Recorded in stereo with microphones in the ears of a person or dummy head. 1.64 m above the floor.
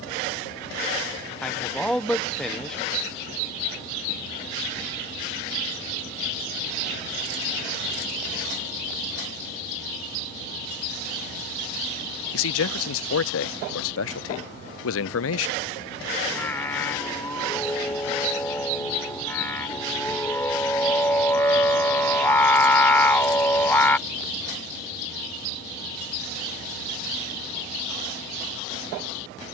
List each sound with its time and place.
1.4 s a man speaking: 5° left (ahead or behind)
12.3 s a man speaking: 75° left (ahead or behind)
16.3 s singing: 10° left (ahead or behind)